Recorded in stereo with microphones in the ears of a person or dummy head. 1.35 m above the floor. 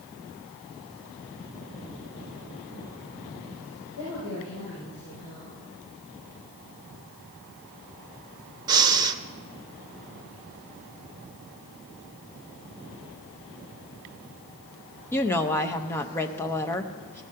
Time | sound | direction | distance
4.0 | a woman speaking | 55° left (ahead or behind) | 5.5 m
8.7 | breathing | 20° right (ahead or behind) | 0.6 m
15.1 | a woman speaking | 10° left (ahead or behind) | 0.6 m